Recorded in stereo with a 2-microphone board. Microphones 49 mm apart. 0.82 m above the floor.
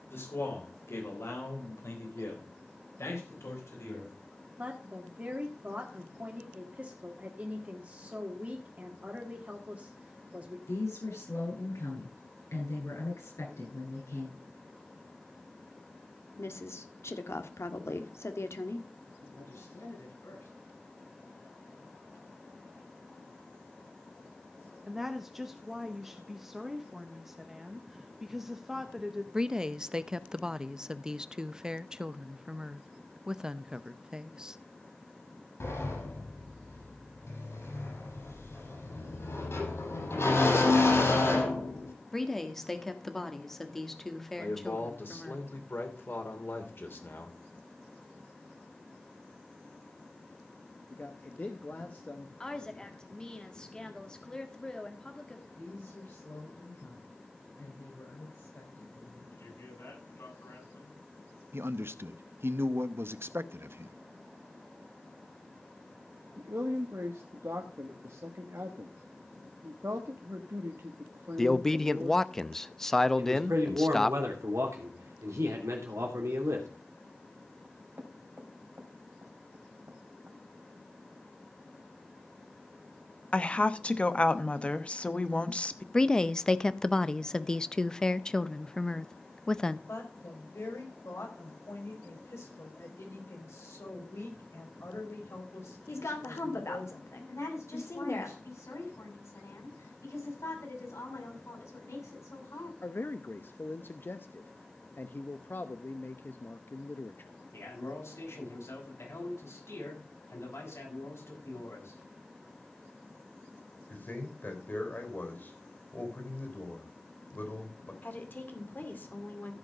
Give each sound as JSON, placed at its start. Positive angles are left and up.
{"t": 0.1, "sound": "a man speaking", "side_deg": 55, "distance_m": 4.0}
{"t": 4.6, "sound": "a woman speaking", "side_deg": -30, "distance_m": 1.5}
{"t": 10.7, "sound": "a woman speaking", "side_deg": 85, "distance_m": 10.0}
{"t": 16.4, "sound": "a woman speaking", "side_deg": 65, "distance_m": 1.4}
{"t": 19.2, "sound": "a man speaking", "side_deg": 85, "distance_m": 8.0}
{"t": 24.9, "sound": "a woman speaking", "side_deg": -5, "distance_m": 0.9}
{"t": 29.3, "sound": "a woman speaking", "side_deg": -10, "distance_m": 0.6}
{"t": 35.6, "sound": "a sliding door", "side_deg": 65, "distance_m": 7.5}
{"t": 42.1, "sound": "a woman speaking", "side_deg": 10, "distance_m": 1.5}
{"t": 44.4, "sound": "a man speaking", "side_deg": 50, "distance_m": 2.5}
{"t": 50.9, "sound": "a man speaking", "side_deg": 40, "distance_m": 1.0}
{"t": 52.4, "sound": "a woman speaking", "side_deg": 15, "distance_m": 1.7}
{"t": 55.5, "sound": "a woman speaking", "side_deg": 75, "distance_m": 4.5}
{"t": 59.3, "sound": "a man speaking", "side_deg": 80, "distance_m": 7.5}
{"t": 61.5, "sound": "a man speaking", "side_deg": -50, "distance_m": 0.7}
{"t": 66.4, "sound": "a man speaking", "side_deg": -60, "distance_m": 1.2}
{"t": 71.4, "sound": "a man speaking", "side_deg": 10, "distance_m": 0.5}
{"t": 73.2, "sound": "a man speaking", "side_deg": -70, "distance_m": 3.0}
{"t": 77.6, "sound": "knocking", "side_deg": -50, "distance_m": 3.0}
{"t": 83.3, "sound": "a woman speaking", "side_deg": 25, "distance_m": 0.9}
{"t": 85.9, "sound": "a woman speaking", "side_deg": 15, "distance_m": 0.5}
{"t": 89.9, "sound": "a woman speaking", "side_deg": 75, "distance_m": 4.5}
{"t": 95.9, "sound": "a woman speaking", "side_deg": 70, "distance_m": 3.0}
{"t": 97.3, "sound": "a woman speaking", "side_deg": 80, "distance_m": 6.0}
{"t": 102.8, "sound": "a man speaking", "side_deg": 45, "distance_m": 0.6}
{"t": 107.5, "sound": "a man speaking", "side_deg": 70, "distance_m": 6.5}
{"t": 113.9, "sound": "a man speaking", "side_deg": 40, "distance_m": 3.5}
{"t": 118.0, "sound": "a woman speaking", "side_deg": 40, "distance_m": 2.0}